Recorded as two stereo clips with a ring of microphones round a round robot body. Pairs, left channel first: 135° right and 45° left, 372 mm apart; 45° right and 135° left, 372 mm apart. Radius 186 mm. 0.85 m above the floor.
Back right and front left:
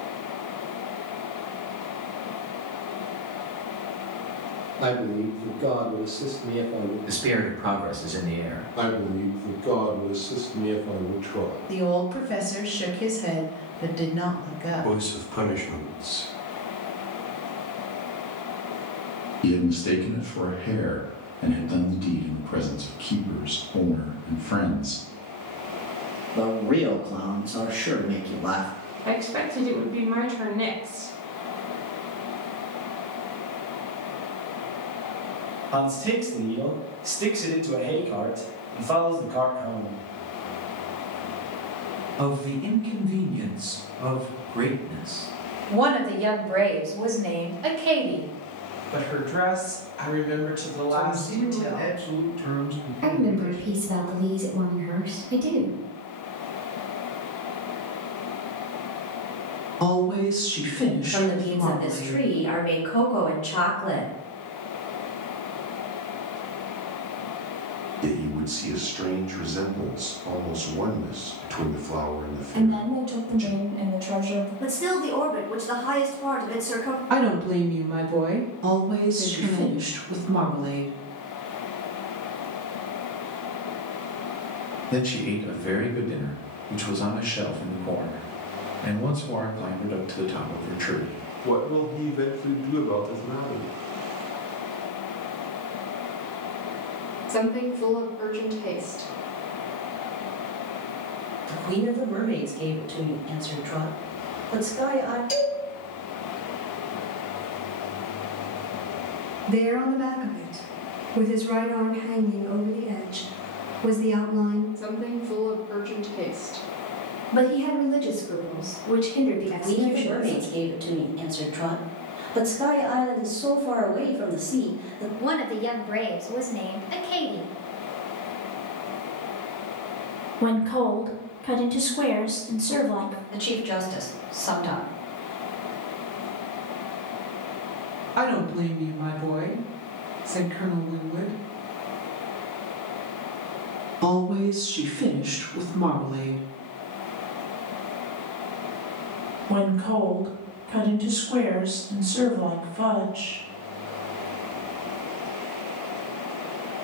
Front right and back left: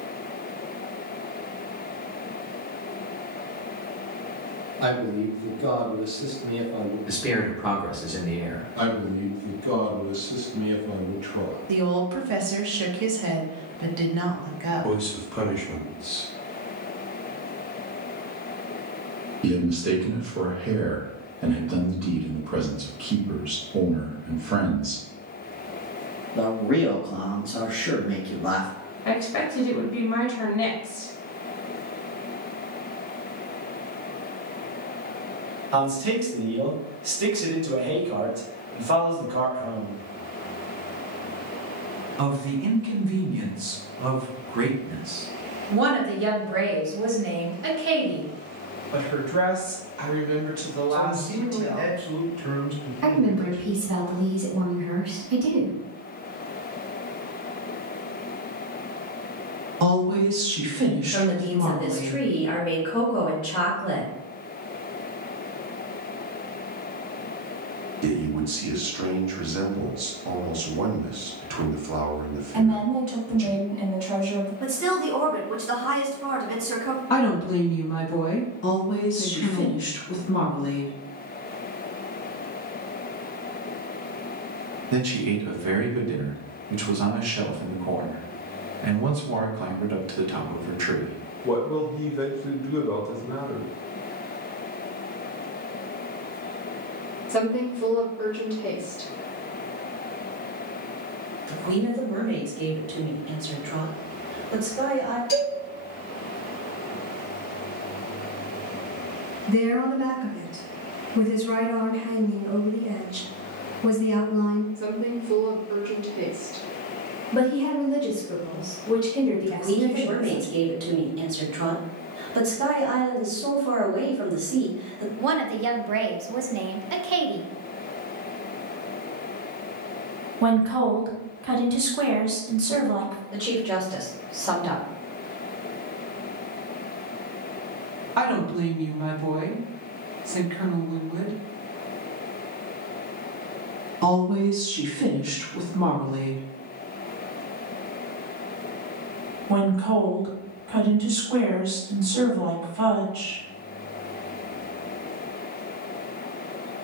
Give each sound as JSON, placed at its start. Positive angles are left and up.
{"t": 4.8, "sound": "a man speaking", "azimuth_deg": 105, "distance_m": 1.4}
{"t": 7.1, "sound": "a man speaking", "azimuth_deg": 50, "distance_m": 0.8}
{"t": 8.8, "sound": "a man speaking", "azimuth_deg": 180, "distance_m": 1.6}
{"t": 11.7, "sound": "a woman speaking", "azimuth_deg": 155, "distance_m": 0.7}
{"t": 14.8, "sound": "a man speaking", "azimuth_deg": -135, "distance_m": 0.7}
{"t": 19.4, "sound": "a man speaking", "azimuth_deg": -160, "distance_m": 0.6}
{"t": 26.4, "sound": "a man speaking", "azimuth_deg": -40, "distance_m": 1.1}
{"t": 29.1, "sound": "a woman speaking", "azimuth_deg": -30, "distance_m": 0.5}
{"t": 35.7, "sound": "a man speaking", "azimuth_deg": 125, "distance_m": 1.4}
{"t": 42.2, "sound": "a woman speaking", "azimuth_deg": 115, "distance_m": 0.7}
{"t": 45.7, "sound": "a woman speaking", "azimuth_deg": 75, "distance_m": 0.9}
{"t": 48.9, "sound": "a woman speaking", "azimuth_deg": 175, "distance_m": 1.6}
{"t": 50.9, "sound": "a man speaking", "azimuth_deg": 175, "distance_m": 1.5}
{"t": 53.0, "sound": "a woman speaking", "azimuth_deg": 110, "distance_m": 1.6}
{"t": 59.8, "sound": "a woman speaking", "azimuth_deg": 145, "distance_m": 1.3}
{"t": 61.1, "sound": "a woman speaking", "azimuth_deg": -120, "distance_m": 0.7}
{"t": 68.0, "sound": "a man speaking", "azimuth_deg": 110, "distance_m": 0.6}
{"t": 72.5, "sound": "a woman speaking", "azimuth_deg": 115, "distance_m": 1.6}
{"t": 74.6, "sound": "a woman speaking", "azimuth_deg": 155, "distance_m": 1.1}
{"t": 77.1, "sound": "a woman speaking", "azimuth_deg": 25, "distance_m": 1.1}
{"t": 78.6, "sound": "a woman speaking", "azimuth_deg": 0, "distance_m": 0.8}
{"t": 84.9, "sound": "a man speaking", "azimuth_deg": 165, "distance_m": 0.8}
{"t": 91.4, "sound": "a man speaking", "azimuth_deg": -125, "distance_m": 0.6}
{"t": 97.3, "sound": "a woman speaking", "azimuth_deg": -125, "distance_m": 0.8}
{"t": 101.5, "sound": "a woman speaking", "azimuth_deg": 125, "distance_m": 1.4}
{"t": 105.3, "sound": "a man speaking", "azimuth_deg": -85, "distance_m": 0.9}
{"t": 109.5, "sound": "a woman speaking", "azimuth_deg": 55, "distance_m": 1.0}
{"t": 114.8, "sound": "a woman speaking", "azimuth_deg": 155, "distance_m": 1.2}
{"t": 117.3, "sound": "a woman speaking", "azimuth_deg": -120, "distance_m": 0.7}
{"t": 119.5, "sound": "a woman speaking", "azimuth_deg": 120, "distance_m": 1.1}
{"t": 125.2, "sound": "a woman speaking", "azimuth_deg": 165, "distance_m": 0.5}
{"t": 130.4, "sound": "a woman speaking", "azimuth_deg": 165, "distance_m": 0.6}
{"t": 133.3, "sound": "a woman speaking", "azimuth_deg": -145, "distance_m": 1.0}
{"t": 138.2, "sound": "a woman speaking", "azimuth_deg": 105, "distance_m": 0.8}
{"t": 144.0, "sound": "a woman speaking", "azimuth_deg": 95, "distance_m": 1.3}
{"t": 149.5, "sound": "a woman speaking", "azimuth_deg": 110, "distance_m": 1.4}